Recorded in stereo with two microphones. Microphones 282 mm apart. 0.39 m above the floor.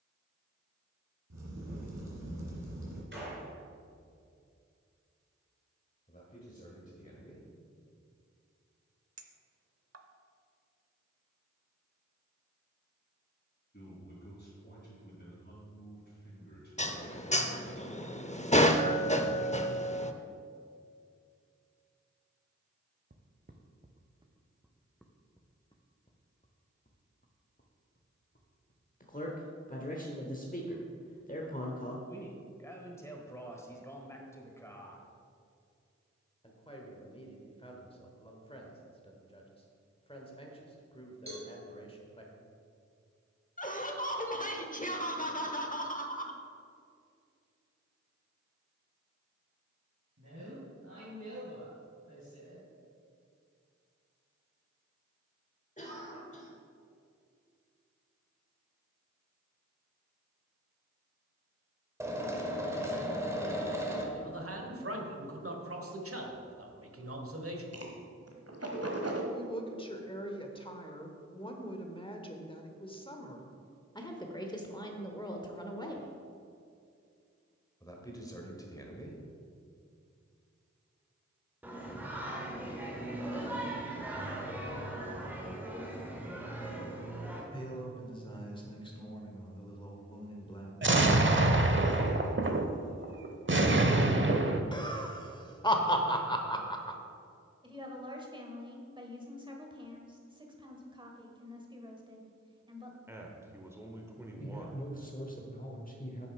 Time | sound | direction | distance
1.3 | a crack | 80° right | 2.5 m
3.1 | a gunshot | 40° right (ahead or behind) | 3 m
6.1 | a man speaking | 25° left (ahead or behind) | 1.6 m
9.2 | a clink | 60° right (ahead or behind) | 0.7 m
13.7 | a man speaking | 35° left (ahead or behind) | 3 m
16.8 | dishes clattering | 25° left (ahead or behind) | 0.5 m
23.1 | footsteps | 40° right (ahead or behind) | 1.3 m
29.0 | a man speaking | 30° left (ahead or behind) | 0.9 m
32.0 | a man speaking | 10° left (ahead or behind) | 1.4 m
36.4 | a man speaking | 20° left (ahead or behind) | 1.4 m
41.3 | a cowbell | 75° right (ahead or behind) | 3 m
43.6 | laughter | 30° left (ahead or behind) | 1.0 m
50.2 | a man speaking | 60° right (ahead or behind) | 3 m
55.8 | a cough | 25° left (ahead or behind) | 1.6 m
62.0 | a drill | 10° right (ahead or behind) | 1.2 m
64.2 | a man speaking | 55° right (ahead or behind) | 1.3 m
67.7 | a whoosh | 60° right (ahead or behind) | 1.2 m
69.3 | a woman speaking | 20° left (ahead or behind) | 0.9 m
74.0 | a woman speaking | 15° left (ahead or behind) | 0.8 m
77.8 | a man speaking | 10° left (ahead or behind) | 1.6 m
81.6 | singing | 5° right (ahead or behind) | 1.5 m
87.5 | a man speaking | 15° left (ahead or behind) | 1.4 m
90.8 | an explosion | 45° right (ahead or behind) | 0.7 m
94.7 | laughter | 15° left (ahead or behind) | 0.9 m
97.6 | a woman speaking | 15° right (ahead or behind) | 1.3 m
103.1 | a man speaking | 10° right (ahead or behind) | 0.9 m
104.4 | a man speaking | 30° left (ahead or behind) | 1.0 m